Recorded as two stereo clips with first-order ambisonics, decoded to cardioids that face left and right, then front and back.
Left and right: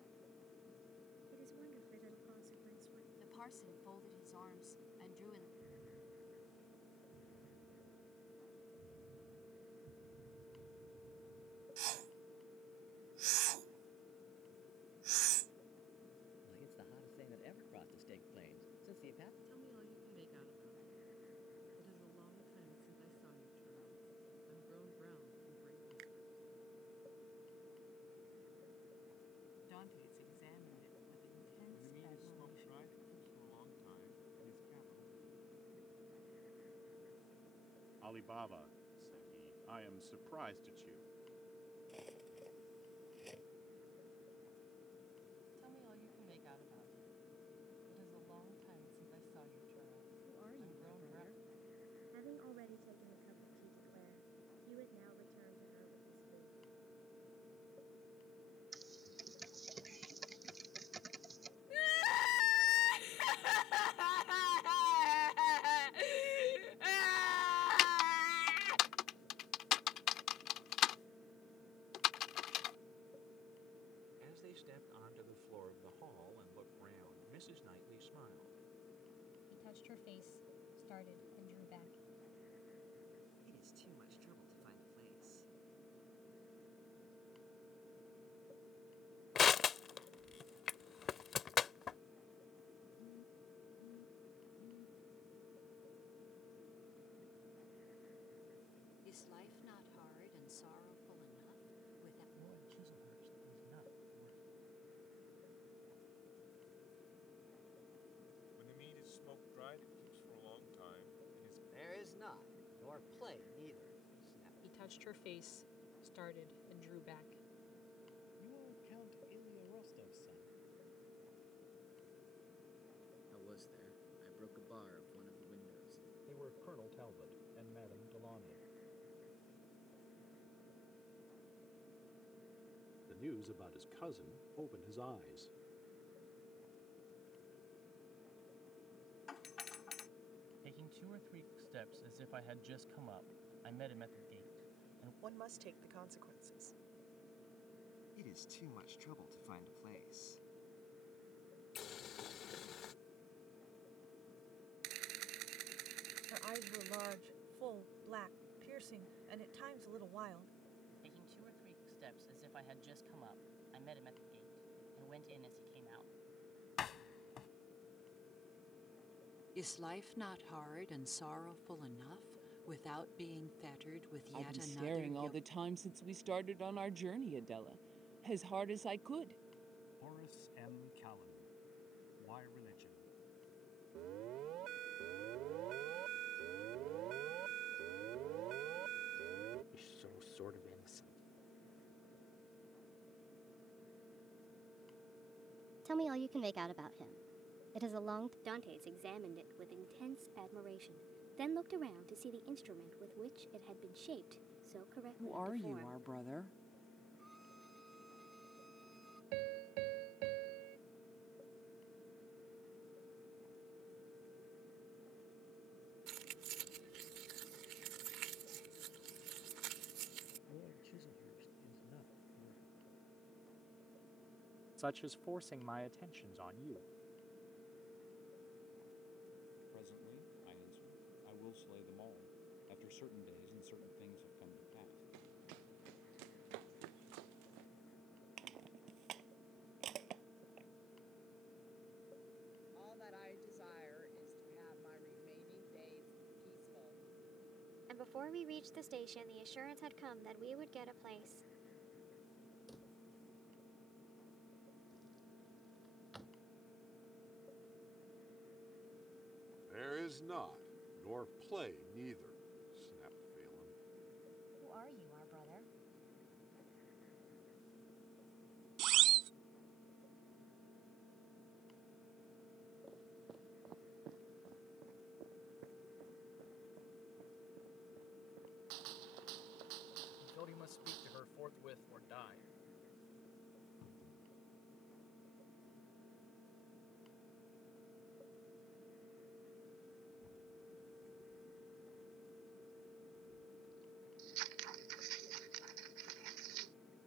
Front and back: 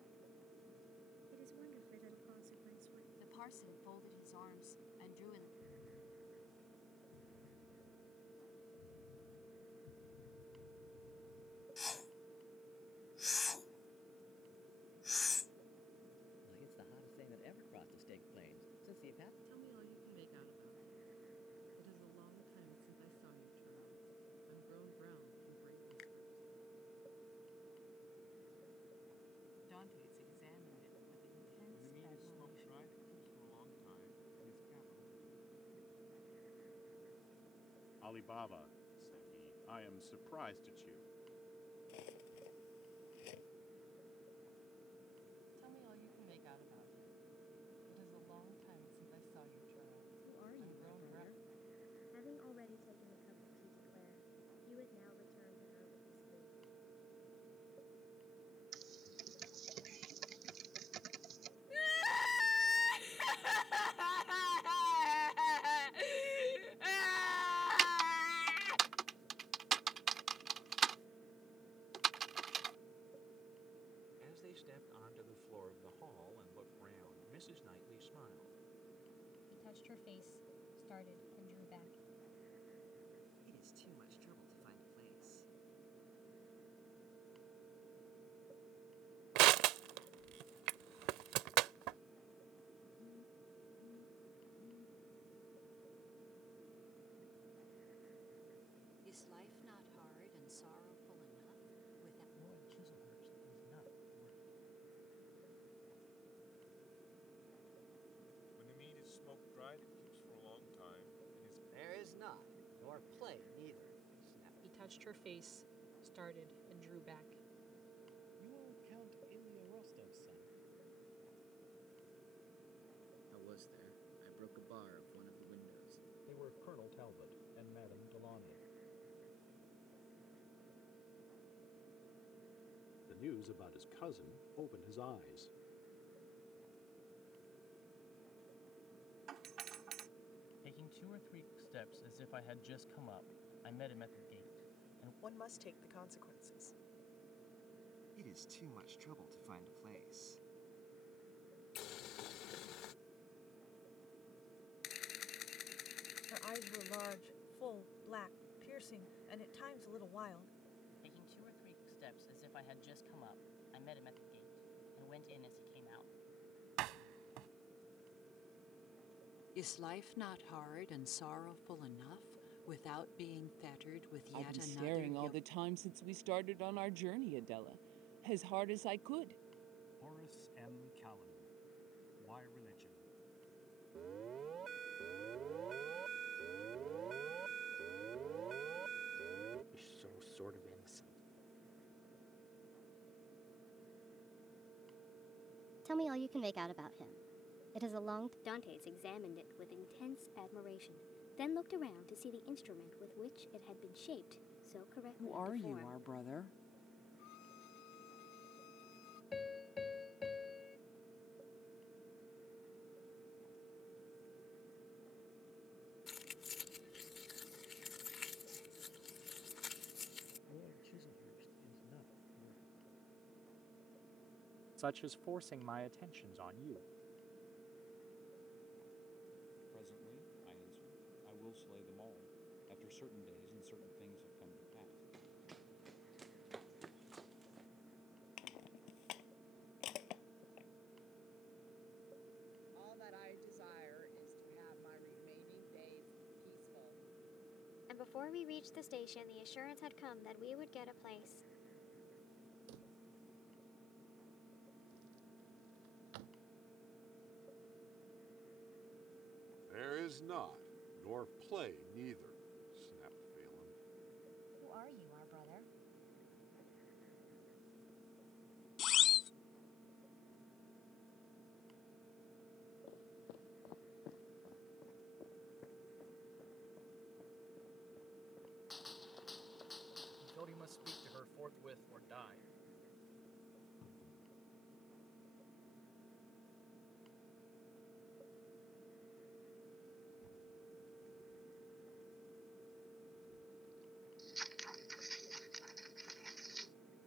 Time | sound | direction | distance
1.3 | a woman speaking | 145° right | ?
3.2 | a woman speaking | 20° left | ?
5.6 | an explosion | 25° right | ?
11.8 | a whoosh | 75° right | ?
16.4 | a man speaking | 45° left | ?
19.4 | a woman speaking | 165° right | ?
26.0 | a finger snap | 50° right | ?
29.7 | a woman speaking | 80° left | ?
31.7 | a man speaking | 55° left | ?
38.0 | a man speaking | 35° right | ?
41.9 | cutlery clinking | straight ahead | ?
45.6 | a woman speaking | 150° right | ?
50.2 | a woman speaking | 5° left | ?
52.1 | a woman speaking | 70° right | ?
58.7 | typing on a keyboard | 155° right | ?
61.7 | crying | 75° left | ?
67.8 | typing on a keyboard | 120° left | ?
74.2 | a man speaking | 115° right | ?
79.5 | a woman speaking | 60° left | ?
83.5 | a man speaking | 140° right | ?
89.3 | crushing | 155° left | ?
93.0 | a phone buzzing | 65° left | ?
99.0 | a woman speaking | 100° left | ?
102.3 | a man speaking | 65° right | ?
108.6 | a man speaking | 60° left | ?
111.7 | a man speaking | 175° left | ?
114.6 | a woman speaking | 120° left | ?
118.4 | a man speaking | 130° left | ?
123.3 | a man speaking | straight behind | ?
126.3 | a man speaking | 5° left | ?
133.1 | a man speaking | straight ahead | ?
139.3 | a doorbell | 145° left | ?
140.6 | a man speaking | 45° right | ?
145.2 | a woman speaking | 55° right | ?
148.2 | a man speaking | 115° left | ?
151.8 | boiling | 35° left | ?
154.8 | a camera shutter | 55° right | ?
156.3 | a woman speaking | 55° right | ?
161.0 | a man speaking | 30° right | ?
166.8 | a door slam | 150° left | ?
169.6 | a woman speaking | 5° left | ?
174.3 | a woman speaking | 160° right | ?
180.0 | a man speaking | 80° left | ?
183.9 | an alarm | 120° right | ?
189.7 | a man speaking | 90° left | ?
195.8 | a woman speaking | 125° right | ?
198.4 | a woman speaking | 40° right | ?
205.2 | a woman speaking | 10° left | ?
207.2 | a violin | 5° right | ?
209.3 | a piano | 75° right | ?
216.1 | keys jangling | 65° right | ?
220.5 | a man speaking | 50° left | ?
224.8 | a man speaking | 170° right | ?
229.7 | a man speaking | 85° left | ?
235.1 | running footsteps | 105° right | ?
238.4 | crushing | 40° right | ?
242.8 | a woman speaking | 175° left | ?
247.9 | a woman speaking | 40° right | ?
252.7 | a drawer | 175° right | ?
259.7 | a man speaking | 165° right | ?
264.6 | a woman speaking | 160° right | ?
268.8 | a siren | 50° right | ?
272.9 | footsteps | 5° right | ?
278.7 | a gunshot | 80° right | ?
280.2 | a man speaking | 115° left | ?
283.8 | a cupboard door | 55° left | ?
290.1 | a child speaking | 145° left | ?
294.2 | scissors | 95° right | ?